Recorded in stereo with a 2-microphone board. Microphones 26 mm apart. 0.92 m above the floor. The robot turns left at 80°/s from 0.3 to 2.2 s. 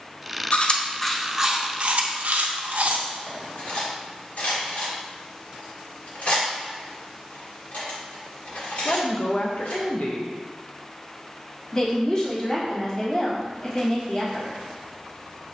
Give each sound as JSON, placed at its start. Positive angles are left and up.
{"t": 0.5, "sound": "chewing", "side_deg": 55, "distance_m": 0.6}
{"t": 3.3, "sound": "cutlery clinking", "side_deg": 80, "distance_m": 1.5}
{"t": 8.8, "sound": "a woman speaking", "side_deg": 70, "distance_m": 0.7}
{"t": 11.7, "sound": "a woman speaking", "side_deg": 25, "distance_m": 1.3}